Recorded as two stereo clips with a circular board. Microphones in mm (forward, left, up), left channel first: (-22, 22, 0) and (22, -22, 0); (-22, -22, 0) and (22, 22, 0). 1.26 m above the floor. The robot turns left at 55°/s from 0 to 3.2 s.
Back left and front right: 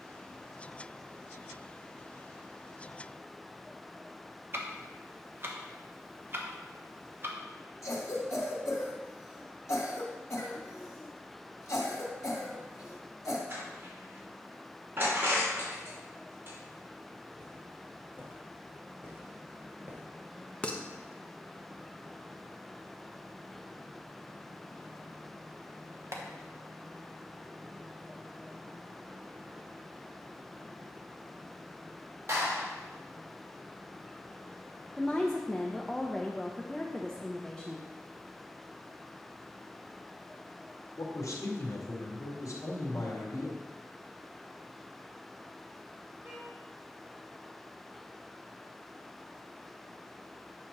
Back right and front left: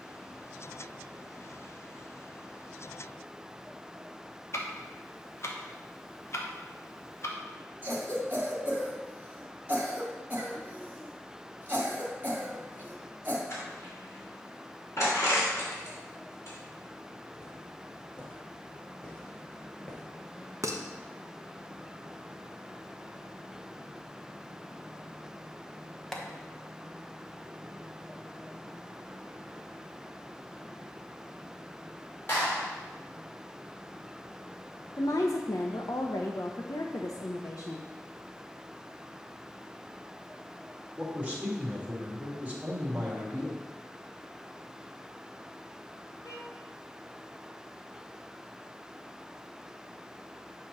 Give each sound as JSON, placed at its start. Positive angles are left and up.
{"t": 4.5, "sound": "ticking", "azimuth_deg": -95, "distance_m": 0.9}
{"t": 7.8, "sound": "a cough", "azimuth_deg": 100, "distance_m": 2.0}
{"t": 13.5, "sound": "crushing", "azimuth_deg": -95, "distance_m": 3.5}
{"t": 17.4, "sound": "footsteps", "azimuth_deg": -95, "distance_m": 2.0}
{"t": 20.6, "sound": "dishes clattering", "azimuth_deg": 65, "distance_m": 0.7}
{"t": 26.1, "sound": "tapping", "azimuth_deg": -55, "distance_m": 1.0}
{"t": 32.3, "sound": "a clap", "azimuth_deg": -80, "distance_m": 4.0}
{"t": 35.0, "sound": "a woman speaking", "azimuth_deg": -140, "distance_m": 0.6}
{"t": 41.0, "sound": "a man speaking", "azimuth_deg": 110, "distance_m": 1.9}
{"t": 46.2, "sound": "a violin", "azimuth_deg": -95, "distance_m": 2.0}